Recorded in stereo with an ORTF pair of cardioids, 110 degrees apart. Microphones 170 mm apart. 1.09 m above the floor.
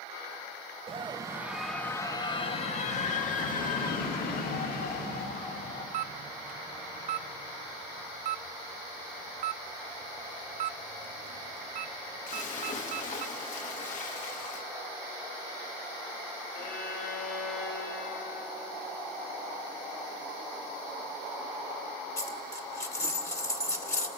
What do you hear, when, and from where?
0.9 s a scream: 35° right, 1.1 m; by 5.8 s 65° left, 4 m
5.9 s a camera shutter: 45° right, 0.5 m
12.3 s a splash: 50° left, 2 m
16.5 s a violin: 60° left, 5.5 m
22.2 s a dropped coin: 20° left, 1.8 m